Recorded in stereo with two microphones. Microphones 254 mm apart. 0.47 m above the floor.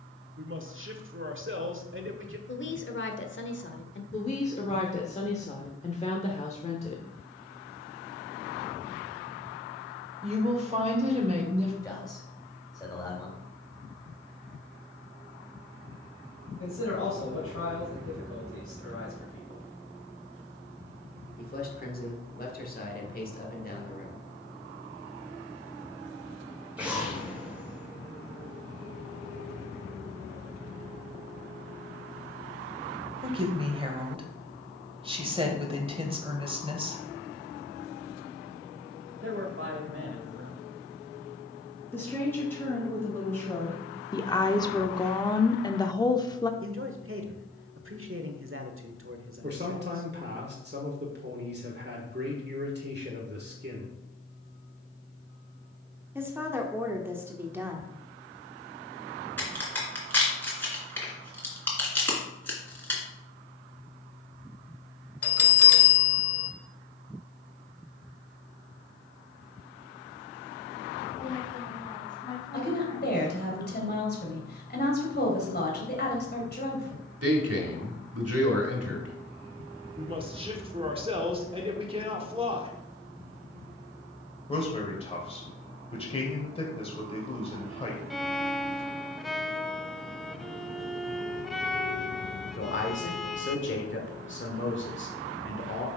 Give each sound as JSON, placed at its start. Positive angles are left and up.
{"t": 0.4, "sound": "a man speaking", "side_deg": -50, "distance_m": 1.3}
{"t": 2.5, "sound": "a woman speaking", "side_deg": 50, "distance_m": 1.2}
{"t": 4.1, "sound": "a woman speaking", "side_deg": 25, "distance_m": 1.1}
{"t": 10.2, "sound": "a woman speaking", "side_deg": -25, "distance_m": 1.6}
{"t": 11.8, "sound": "a man speaking", "side_deg": 15, "distance_m": 3.0}
{"t": 16.6, "sound": "a man speaking", "side_deg": 55, "distance_m": 3.5}
{"t": 21.4, "sound": "a man speaking", "side_deg": 35, "distance_m": 1.8}
{"t": 26.8, "sound": "an explosion", "side_deg": -5, "distance_m": 2.0}
{"t": 33.2, "sound": "a woman speaking", "side_deg": -20, "distance_m": 1.7}
{"t": 39.2, "sound": "a man speaking", "side_deg": -55, "distance_m": 1.8}
{"t": 41.9, "sound": "a woman speaking", "side_deg": 10, "distance_m": 2.5}
{"t": 44.1, "sound": "a woman speaking", "side_deg": 15, "distance_m": 0.7}
{"t": 46.6, "sound": "a man speaking", "side_deg": -55, "distance_m": 1.1}
{"t": 49.4, "sound": "a man speaking", "side_deg": -40, "distance_m": 1.5}
{"t": 56.1, "sound": "a woman speaking", "side_deg": -10, "distance_m": 1.3}
{"t": 59.4, "sound": "a crack", "side_deg": 10, "distance_m": 2.5}
{"t": 65.2, "sound": "a bell", "side_deg": 65, "distance_m": 0.9}
{"t": 71.2, "sound": "a woman speaking", "side_deg": 15, "distance_m": 3.5}
{"t": 72.5, "sound": "a woman speaking", "side_deg": 40, "distance_m": 3.0}
{"t": 77.2, "sound": "a man speaking", "side_deg": -70, "distance_m": 1.7}
{"t": 80.0, "sound": "a man speaking", "side_deg": -20, "distance_m": 1.2}
{"t": 84.5, "sound": "a man speaking", "side_deg": 20, "distance_m": 2.5}
{"t": 88.1, "sound": "a violin", "side_deg": 0, "distance_m": 0.6}
{"t": 92.6, "sound": "a man speaking", "side_deg": 50, "distance_m": 1.3}